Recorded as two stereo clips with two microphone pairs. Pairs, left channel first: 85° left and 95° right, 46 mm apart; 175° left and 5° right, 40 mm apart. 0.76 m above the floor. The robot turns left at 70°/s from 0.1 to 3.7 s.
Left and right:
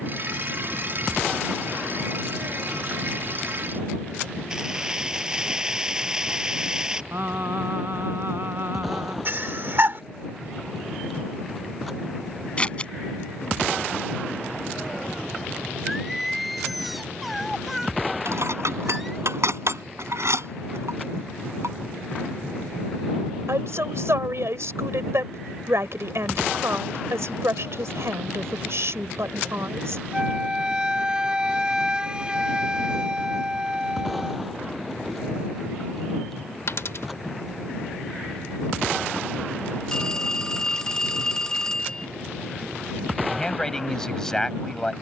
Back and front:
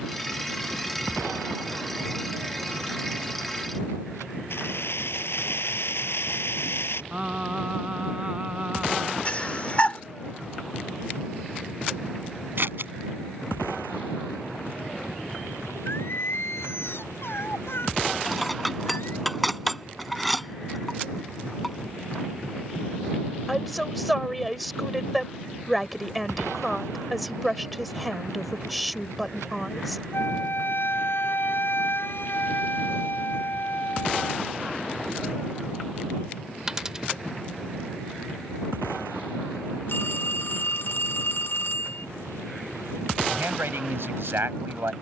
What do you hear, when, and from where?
4.5 s keys jangling: 170° right
7.1 s singing: 65° right
9.2 s breathing: 130° right
12.6 s scissors: 20° left
15.9 s singing: straight behind
18.2 s dishes clattering: 95° right
23.5 s a woman speaking: 95° right
30.1 s a flute: 165° right
36.7 s a dropped coin: 75° left
39.9 s a phone ringing: 165° left
43.3 s a man speaking: 10° left